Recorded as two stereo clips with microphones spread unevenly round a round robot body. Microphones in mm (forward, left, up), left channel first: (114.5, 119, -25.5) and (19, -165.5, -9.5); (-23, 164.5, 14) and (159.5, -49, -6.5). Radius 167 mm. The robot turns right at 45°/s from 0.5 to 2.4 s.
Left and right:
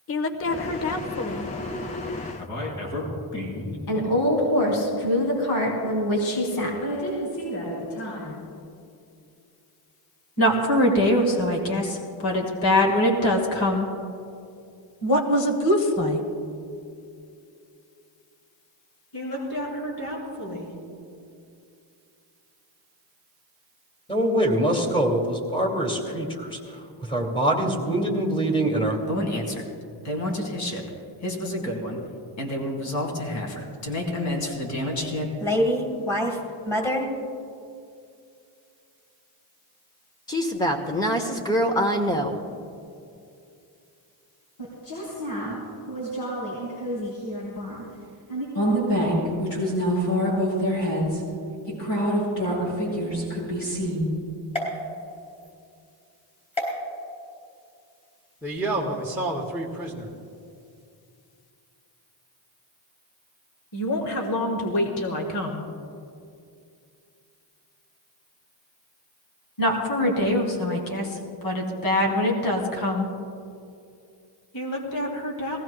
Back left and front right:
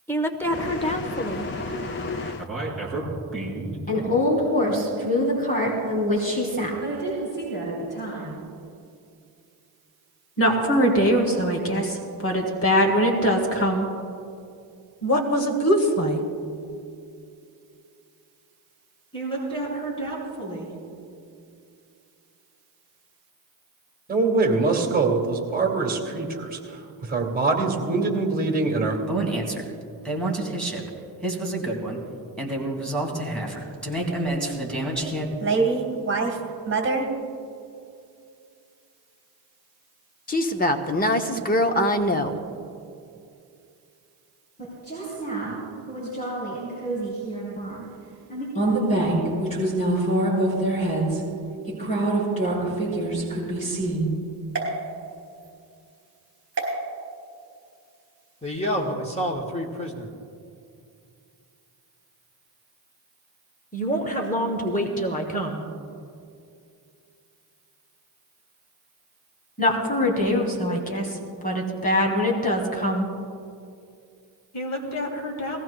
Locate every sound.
0.1 s a woman speaking: 45° left, 1.1 m; by 1.5 s 90° left, 1.1 m
2.4 s a man speaking: 40° left, 5.5 m
3.9 s a woman speaking: 70° left, 3 m
6.8 s a woman speaking: 80° left, 6 m
10.4 s a woman speaking: 105° left, 1.9 m
15.0 s a woman speaking: 100° left, 1.7 m
19.1 s a woman speaking: 60° left, 5.5 m
24.1 s a man speaking: straight ahead, 2 m
29.1 s a man speaking: 45° left, 3 m
35.4 s a woman speaking: 10° right, 2.5 m
40.3 s a woman speaking: 125° left, 0.7 m
44.6 s a woman speaking: 75° left, 4 m
48.5 s a woman speaking: 65° left, 6.5 m
54.5 s a pop: straight ahead, 4 m
58.4 s a man speaking: 170° left, 1.1 m
63.7 s a woman speaking: 70° left, 1.2 m
69.6 s a woman speaking: 70° left, 3 m
74.5 s a woman speaking: 105° left, 2.5 m